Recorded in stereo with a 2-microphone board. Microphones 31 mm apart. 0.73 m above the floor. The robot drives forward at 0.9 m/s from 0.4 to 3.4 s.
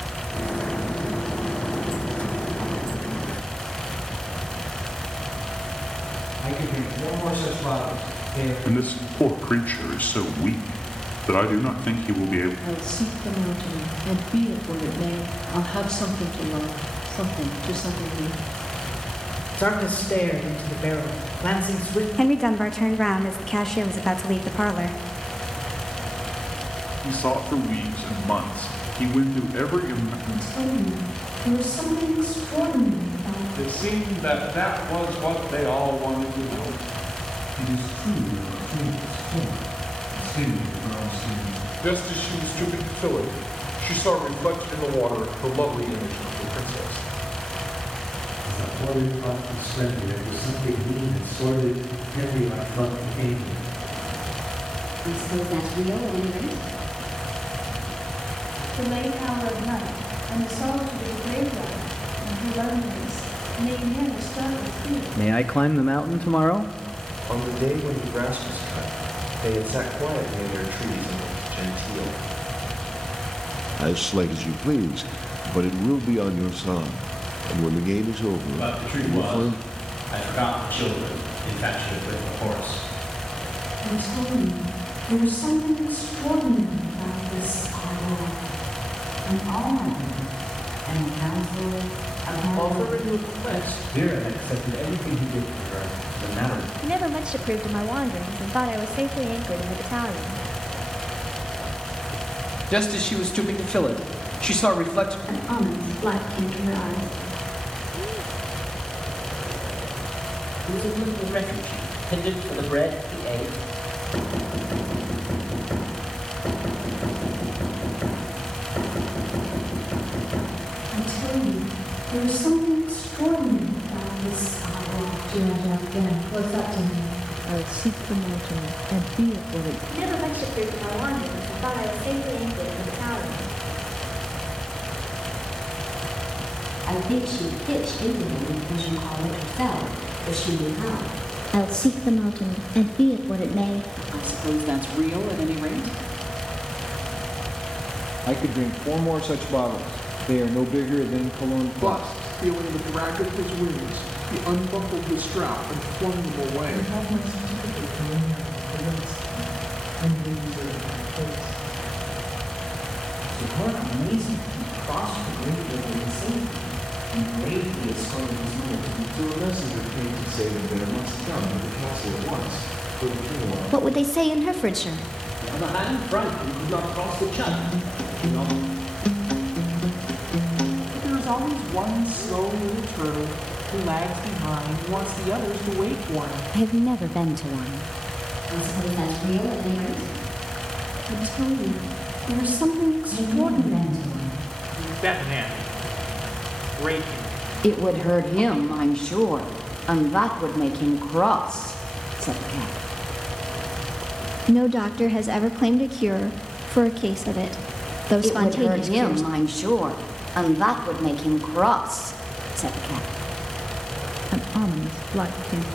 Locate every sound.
6.4 s a man speaking: 60° left (ahead or behind), 6 m
8.6 s a man speaking: 60° left (ahead or behind), 1.1 m
12.6 s a woman speaking: 30° left (ahead or behind), 1.5 m
19.6 s a man speaking: 55° left (ahead or behind), 2.0 m
22.2 s a woman speaking: 15° left (ahead or behind), 1.0 m
27.0 s a man speaking: 50° left (ahead or behind), 1.5 m
30.2 s a woman speaking: 35° left (ahead or behind), 5 m
33.5 s a man speaking: 55° left (ahead or behind), 4 m
37.6 s a man speaking: 70° left (ahead or behind), 5.5 m
41.8 s a man speaking: 65° left (ahead or behind), 2.5 m
48.5 s a man speaking: 80° left, 6 m
55.0 s a woman speaking: 40° right (ahead or behind), 1.9 m
58.8 s a woman speaking: 5° right (ahead or behind), 4 m
65.2 s a man speaking: 40° left (ahead or behind), 0.6 m
67.3 s a man speaking: 65° right (ahead or behind), 2.5 m
73.8 s a man speaking: 10° right (ahead or behind), 0.5 m
78.6 s a man speaking: 75° left (ahead or behind), 5 m
83.8 s a woman speaking: 70° left (ahead or behind), 7 m
89.3 s a woman speaking: 25° left (ahead or behind), 5.5 m
92.5 s a woman speaking: 65° left (ahead or behind), 2 m
93.9 s a man speaking: 60° left (ahead or behind), 3.5 m
96.8 s a woman speaking: 35° right (ahead or behind), 0.8 m
102.7 s a man speaking: 30° left (ahead or behind), 1.4 m
105.3 s a woman speaking: 50° left (ahead or behind), 2.5 m
110.7 s a man speaking: 55° left (ahead or behind), 2.5 m
114.1 s knocking: 35° left (ahead or behind), 6.5 m
120.9 s a woman speaking: 55° left (ahead or behind), 5 m
125.3 s a woman speaking: 20° left (ahead or behind), 3 m
127.5 s a woman speaking: 40° right (ahead or behind), 0.5 m
129.9 s a woman speaking: 60° right (ahead or behind), 2.5 m
136.9 s a woman speaking: 15° left (ahead or behind), 4.5 m
141.5 s a woman speaking: 30° left (ahead or behind), 0.9 m
144.1 s a woman speaking: 60° right (ahead or behind), 1.7 m
148.3 s a man speaking: 35° left (ahead or behind), 0.8 m
151.8 s a woman speaking: 65° right (ahead or behind), 1.3 m
156.7 s a woman speaking: 30° right (ahead or behind), 3 m
163.3 s a man speaking: 20° left (ahead or behind), 3 m
169.1 s a man speaking: 50° right (ahead or behind), 2.5 m
173.7 s a woman speaking: 10° left (ahead or behind), 0.7 m
175.4 s a man speaking: 50° left (ahead or behind), 1.6 m
177.5 s a guitar: 35° left (ahead or behind), 0.7 m
180.9 s a woman speaking: 60° right (ahead or behind), 1.3 m
186.5 s a woman speaking: 5° right (ahead or behind), 0.5 m
188.5 s a woman speaking: 55° left (ahead or behind), 4.5 m
191.1 s a woman speaking: 55° right (ahead or behind), 1.7 m
193.1 s a woman speaking: 15° left (ahead or behind), 4 m
194.8 s a man speaking: 25° right (ahead or behind), 1.9 m
197.6 s a woman speaking: 25° left (ahead or behind), 0.8 m
204.5 s a woman speaking: 10° right (ahead or behind), 0.5 m
208.2 s a woman speaking: centre (ahead or behind), 0.9 m
214.3 s a woman speaking: 30° right (ahead or behind), 0.5 m